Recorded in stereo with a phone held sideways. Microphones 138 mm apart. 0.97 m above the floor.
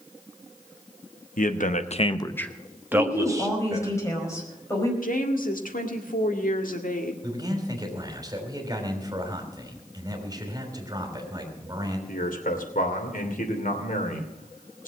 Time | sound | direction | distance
1.4 | a man speaking | 75° left (ahead or behind) | 1.3 m
2.9 | a woman speaking | 20° left (ahead or behind) | 5 m
5.0 | a woman speaking | 80° left | 1.9 m
7.2 | a man speaking | 25° right (ahead or behind) | 3.5 m
12.1 | a man speaking | 80° left | 3 m